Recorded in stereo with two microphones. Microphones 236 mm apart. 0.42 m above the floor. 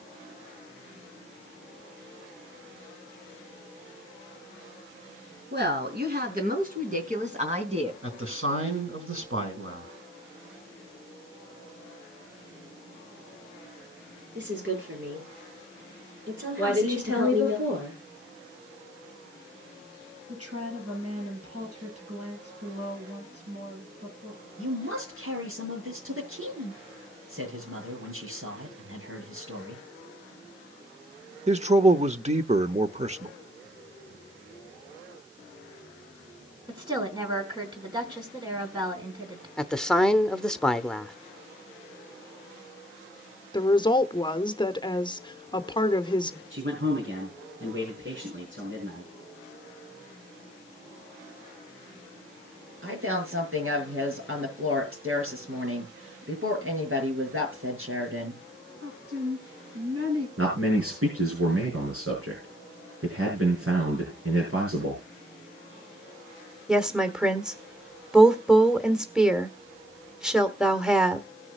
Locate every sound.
5.5 s a woman speaking: 45° right (ahead or behind), 4 m; by 7.9 s 25° right (ahead or behind), 3 m
8.0 s a man speaking: 65° right (ahead or behind), 4 m
14.3 s a woman speaking: 50° right (ahead or behind), 10 m
16.6 s a woman speaking: 80° right, 7 m
20.3 s a woman speaking: 85° right, 8.5 m
24.6 s a man speaking: 60° right (ahead or behind), 7.5 m
31.5 s a man speaking: 30° right (ahead or behind), 0.9 m
36.7 s a woman speaking: 20° right (ahead or behind), 4 m
39.6 s a man speaking: 5° left (ahead or behind), 0.9 m
43.5 s a woman speaking: 20° left (ahead or behind), 0.8 m
46.5 s a man speaking: 55° right (ahead or behind), 5.5 m
52.8 s a woman speaking: 60° right (ahead or behind), 7 m
58.8 s a woman speaking: 75° right (ahead or behind), 5 m
60.4 s a man speaking: 70° right (ahead or behind), 5.5 m
66.7 s a woman speaking: 5° right (ahead or behind), 1.4 m